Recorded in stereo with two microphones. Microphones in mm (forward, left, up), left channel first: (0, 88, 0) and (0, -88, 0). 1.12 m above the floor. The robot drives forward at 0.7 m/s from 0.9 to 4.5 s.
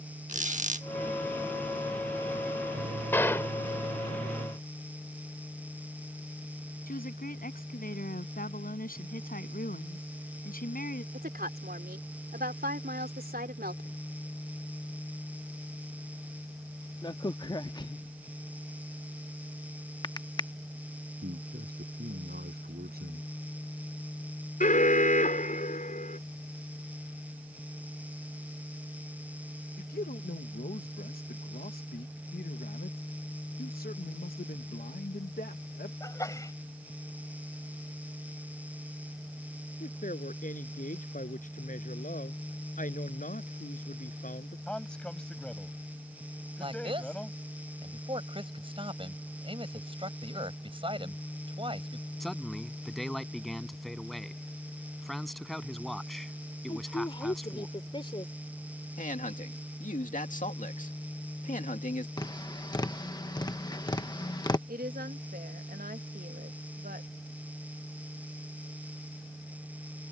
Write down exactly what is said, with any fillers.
She was a great excavator of Babylonish and Hittite ruins, and she married... It's a Cottesmore meet, about five miles this side of Melton. Knuckle cracking. He cast a feeling eyes towards him. If you don't know Rosebreast, the Grosbeak, Peter Rabbit, you certainly must have been blind and deaf. If there were any gauge by which to measure love, I know not whose would be found. Hans comes to Gretel. Good like day, this? Gretel. And before Chris could stop him, Amos had struck the earth beside him twice. Suddenly, the daylight began to fade away. Franz took out his watch. It was half past four. Suspicious. Panhunting, used at salt licks. Panhunting is... It is unfair, and I feel it, but...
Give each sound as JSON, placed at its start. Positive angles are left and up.
{"t": 0.3, "sound": "a squeak", "side_deg": -45}
{"t": 3.1, "sound": "a gunshot", "side_deg": 10}
{"t": 6.9, "sound": "a woman speaking", "side_deg": 55}
{"t": 11.1, "sound": "a woman speaking", "side_deg": -60}
{"t": 17.0, "sound": "a crack", "side_deg": 25}
{"t": 21.2, "sound": "a man speaking", "side_deg": -60}
{"t": 24.6, "sound": "an alarm", "side_deg": 50}
{"t": 29.8, "sound": "a man speaking", "side_deg": 55}
{"t": 36.0, "sound": "a sneeze", "side_deg": 20}
{"t": 39.8, "sound": "a woman speaking", "side_deg": 50}
{"t": 44.7, "sound": "a man speaking", "side_deg": 5}
{"t": 46.6, "sound": "a man speaking", "side_deg": -30}
{"t": 52.2, "sound": "a man speaking", "side_deg": 0}
{"t": 56.7, "sound": "a woman speaking", "side_deg": 30}
{"t": 59.0, "sound": "a man speaking", "side_deg": 45}
{"t": 62.2, "sound": "tapping", "side_deg": 25}
{"t": 64.7, "sound": "a woman speaking", "side_deg": -55}